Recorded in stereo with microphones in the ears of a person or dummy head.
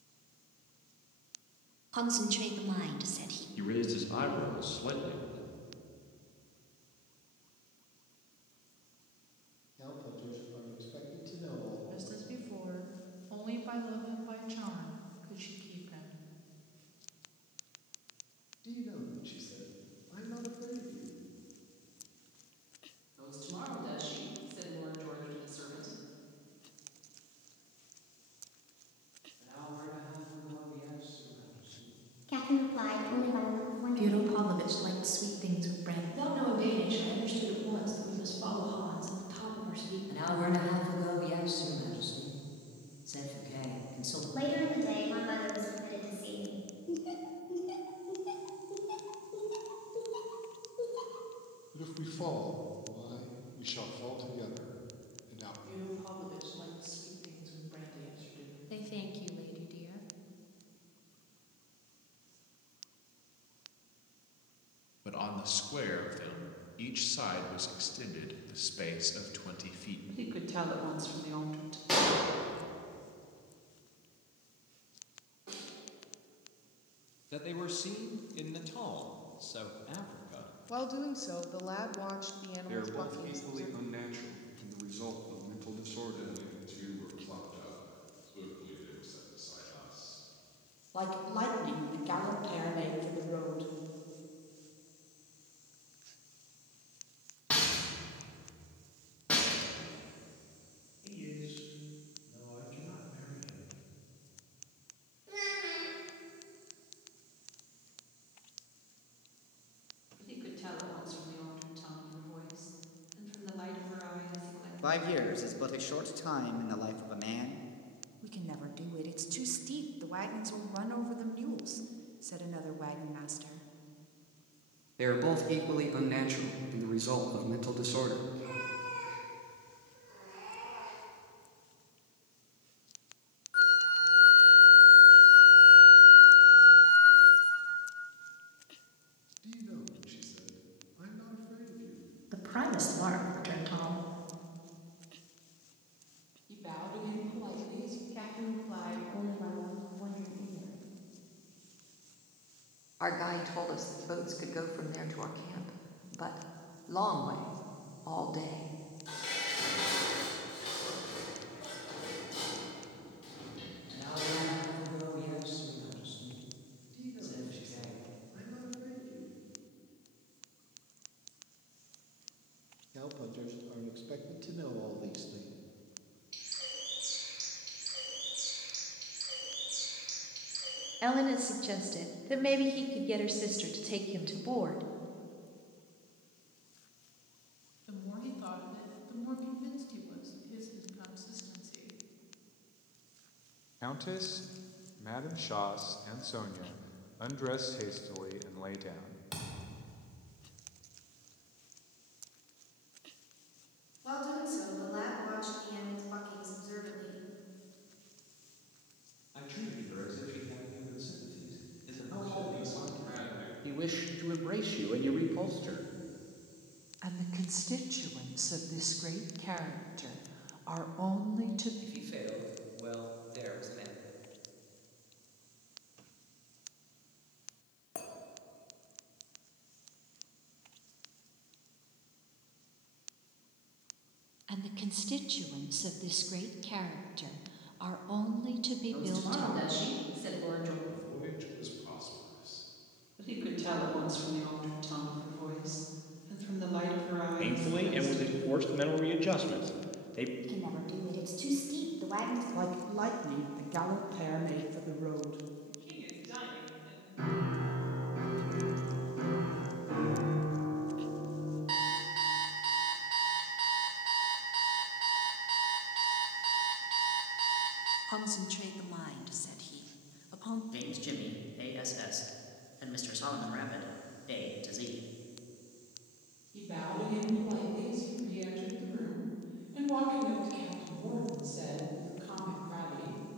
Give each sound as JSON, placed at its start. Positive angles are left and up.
{"t": 1.9, "sound": "a woman speaking", "side_deg": -45, "distance_m": 0.9}
{"t": 3.6, "sound": "a man speaking", "side_deg": 60, "distance_m": 1.2}
{"t": 9.8, "sound": "a man speaking", "side_deg": 25, "distance_m": 2.0}
{"t": 11.9, "sound": "a woman speaking", "side_deg": -50, "distance_m": 1.1}
{"t": 18.6, "sound": "a man speaking", "side_deg": 25, "distance_m": 1.9}
{"t": 23.2, "sound": "a woman speaking", "side_deg": -80, "distance_m": 3.5}
{"t": 29.4, "sound": "a woman speaking", "side_deg": -80, "distance_m": 3.0}
{"t": 32.3, "sound": "a woman speaking", "side_deg": 45, "distance_m": 0.8}
{"t": 34.0, "sound": "a woman speaking", "side_deg": -60, "distance_m": 1.3}
{"t": 36.1, "sound": "a woman speaking", "side_deg": -70, "distance_m": 3.5}
{"t": 40.1, "sound": "a woman speaking", "side_deg": 60, "distance_m": 1.7}
{"t": 44.3, "sound": "a woman speaking", "side_deg": 15, "distance_m": 3.5}
{"t": 46.9, "sound": "laughter", "side_deg": 35, "distance_m": 1.4}
{"t": 51.7, "sound": "a man speaking", "side_deg": 30, "distance_m": 1.3}
{"t": 55.6, "sound": "a woman speaking", "side_deg": 0, "distance_m": 4.0}
{"t": 58.7, "sound": "a woman speaking", "side_deg": 80, "distance_m": 1.1}
{"t": 65.0, "sound": "a man speaking", "side_deg": 60, "distance_m": 0.9}
{"t": 70.1, "sound": "a woman speaking", "side_deg": -45, "distance_m": 1.1}
{"t": 71.9, "sound": "an explosion", "side_deg": 5, "distance_m": 3.5}
{"t": 75.5, "sound": "a snare drum", "side_deg": -70, "distance_m": 3.0}
{"t": 77.3, "sound": "a man speaking", "side_deg": 45, "distance_m": 0.7}
{"t": 80.7, "sound": "a woman speaking", "side_deg": 25, "distance_m": 0.6}
{"t": 82.7, "sound": "a man speaking", "side_deg": -50, "distance_m": 0.8}
{"t": 86.1, "sound": "a man speaking", "side_deg": 35, "distance_m": 3.5}
{"t": 90.9, "sound": "a woman speaking", "side_deg": 40, "distance_m": 1.9}
{"t": 97.5, "sound": "a rattle", "side_deg": 10, "distance_m": 1.3}
{"t": 101.0, "sound": "a man speaking", "side_deg": 50, "distance_m": 4.0}
{"t": 105.3, "sound": "a child speaking", "side_deg": -20, "distance_m": 2.5}
{"t": 110.2, "sound": "a woman speaking", "side_deg": 5, "distance_m": 3.5}
{"t": 114.8, "sound": "a man speaking", "side_deg": 70, "distance_m": 0.7}
{"t": 118.2, "sound": "a woman speaking", "side_deg": -85, "distance_m": 0.8}
{"t": 125.0, "sound": "a man speaking", "side_deg": -55, "distance_m": 0.7}
{"t": 128.3, "sound": "a cat meowing", "side_deg": -60, "distance_m": 3.5}
{"t": 133.5, "sound": "a flute", "side_deg": 60, "distance_m": 1.0}
{"t": 139.4, "sound": "a man speaking", "side_deg": -80, "distance_m": 1.7}
{"t": 142.3, "sound": "a woman speaking", "side_deg": -70, "distance_m": 1.4}
{"t": 146.5, "sound": "a woman speaking", "side_deg": -20, "distance_m": 2.0}
{"t": 148.1, "sound": "a woman speaking", "side_deg": 20, "distance_m": 1.4}
{"t": 153.0, "sound": "a woman speaking", "side_deg": 10, "distance_m": 0.8}
{"t": 159.1, "sound": "dishes clattering", "side_deg": 40, "distance_m": 3.5}
{"t": 163.9, "sound": "a woman speaking", "side_deg": 45, "distance_m": 3.0}
{"t": 166.9, "sound": "a man speaking", "side_deg": -75, "distance_m": 3.5}
{"t": 172.9, "sound": "a man speaking", "side_deg": -60, "distance_m": 0.9}
{"t": 176.3, "sound": "a bird", "side_deg": -20, "distance_m": 2.5}
{"t": 181.0, "sound": "a woman speaking", "side_deg": 0, "distance_m": 0.9}
{"t": 187.9, "sound": "a woman speaking", "side_deg": 85, "distance_m": 1.9}
{"t": 193.8, "sound": "a man speaking", "side_deg": 25, "distance_m": 0.6}
{"t": 199.3, "sound": "a thud", "side_deg": 0, "distance_m": 2.5}
{"t": 204.0, "sound": "a woman speaking", "side_deg": 65, "distance_m": 3.5}
{"t": 209.3, "sound": "a man speaking", "side_deg": 40, "distance_m": 1.4}
{"t": 212.1, "sound": "a man speaking", "side_deg": -80, "distance_m": 3.5}
{"t": 213.6, "sound": "a man speaking", "side_deg": -25, "distance_m": 0.8}
{"t": 217.0, "sound": "a woman speaking", "side_deg": -20, "distance_m": 0.6}
{"t": 221.8, "sound": "a man speaking", "side_deg": -55, "distance_m": 1.6}
{"t": 227.9, "sound": "a clink", "side_deg": 45, "distance_m": 1.0}
{"t": 234.5, "sound": "a woman speaking", "side_deg": -30, "distance_m": 0.7}
{"t": 238.9, "sound": "a woman speaking", "side_deg": -70, "distance_m": 2.0}
{"t": 240.9, "sound": "a man speaking", "side_deg": 75, "distance_m": 2.5}
{"t": 243.2, "sound": "a woman speaking", "side_deg": -35, "distance_m": 3.0}
{"t": 247.4, "sound": "a man speaking", "side_deg": 10, "distance_m": 1.0}
{"t": 250.4, "sound": "a woman speaking", "side_deg": -20, "distance_m": 1.5}
{"t": 252.5, "sound": "a woman speaking", "side_deg": -65, "distance_m": 0.6}
{"t": 255.7, "sound": "a woman speaking", "side_deg": -85, "distance_m": 3.5}
{"t": 257.2, "sound": "a piano", "side_deg": -80, "distance_m": 3.0}
{"t": 261.7, "sound": "an alarm clock", "side_deg": -30, "distance_m": 1.1}
{"t": 268.1, "sound": "a woman speaking", "side_deg": 65, "distance_m": 0.7}
{"t": 270.7, "sound": "a man speaking", "side_deg": 80, "distance_m": 1.4}
{"t": 276.5, "sound": "a woman speaking", "side_deg": -45, "distance_m": 3.5}